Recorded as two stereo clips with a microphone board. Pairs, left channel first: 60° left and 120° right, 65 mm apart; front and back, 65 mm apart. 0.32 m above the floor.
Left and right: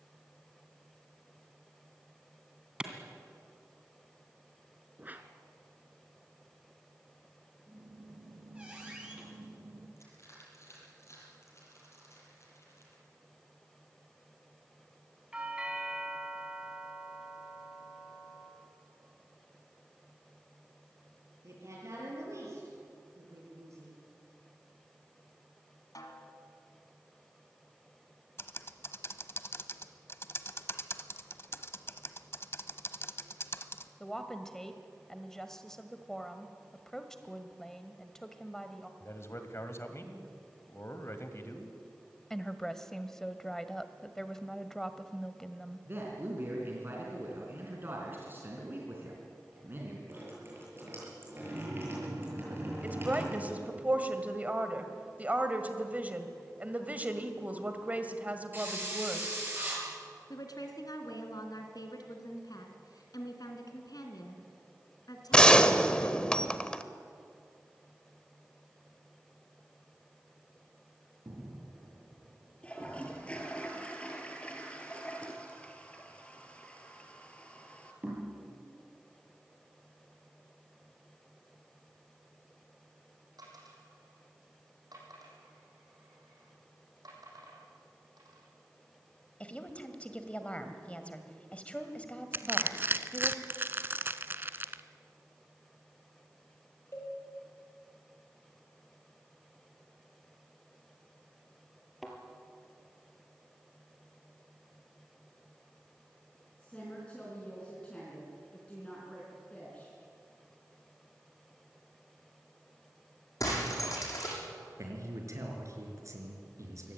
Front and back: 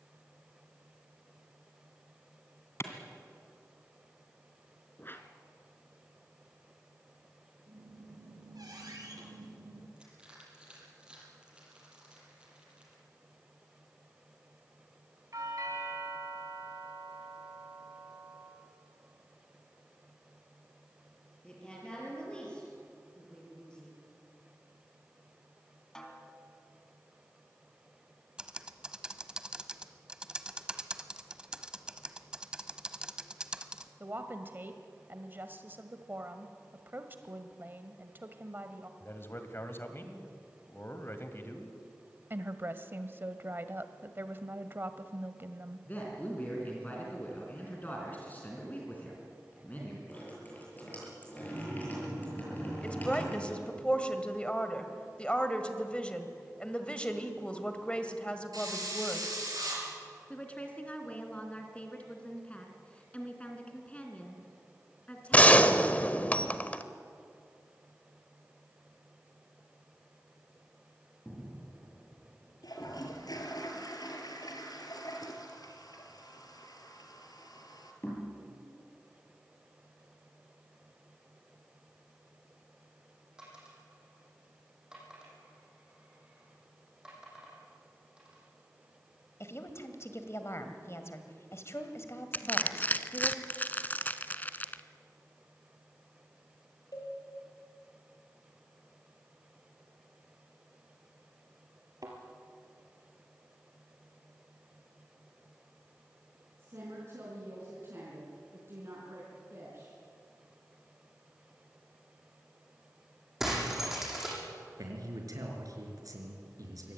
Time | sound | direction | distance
2.8 | a clap | 45° right | 2.5 m
5.0 | a whoosh | 55° right | 1.6 m
7.7 | a squeak | 165° left | 9 m
10.0 | crushing | 105° left | 6 m
15.3 | a doorbell | 165° left | 3 m
21.4 | a woman speaking | 80° right | 7.5 m
25.9 | a snare drum | 80° left | 2.5 m
28.4 | typing on a keyboard | 105° left | 1.0 m
34.0 | a woman speaking | 140° left | 1.3 m
39.0 | a man speaking | 35° left | 1.9 m
42.3 | a woman speaking | 140° left | 1.2 m
45.9 | a man speaking | 65° right | 4 m
50.1 | dripping | 65° right | 7.5 m
52.8 | a woman speaking | 65° right | 1.9 m
58.5 | a hiss | straight behind | 8 m
60.3 | a woman speaking | 70° left | 3 m
65.3 | a gunshot | 10° left | 1.0 m
71.2 | footsteps | 70° right | 7.5 m
72.6 | a toilet flushing | 10° right | 2.5 m
78.0 | knocking | 55° right | 5.5 m
83.4 | a dropped coin | 105° right | 6.5 m
89.4 | a woman speaking | straight ahead | 1.9 m
92.3 | crushing | 65° right | 0.8 m
96.9 | a cowbell | 10° left | 7 m
102.0 | a thud | 150° left | 3.5 m
106.6 | a woman speaking | 135° left | 4.5 m
113.4 | breaking glass | 95° left | 7 m
114.8 | a man speaking | 155° right | 4.5 m